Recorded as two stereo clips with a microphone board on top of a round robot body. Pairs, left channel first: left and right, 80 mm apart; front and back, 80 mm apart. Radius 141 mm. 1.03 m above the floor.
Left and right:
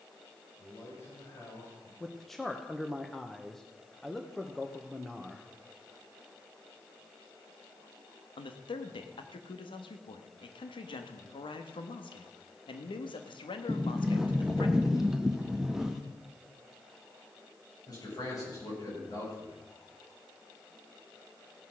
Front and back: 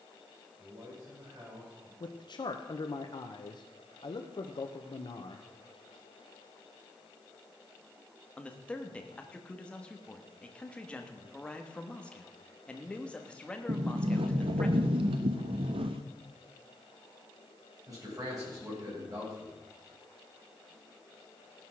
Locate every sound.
0.6 s a man speaking: 145° left, 8 m
2.0 s a man speaking: 5° left, 1.2 m
8.4 s a man speaking: 75° left, 1.5 m
13.7 s a sliding door: 175° right, 0.7 m
17.9 s a man speaking: 130° left, 8 m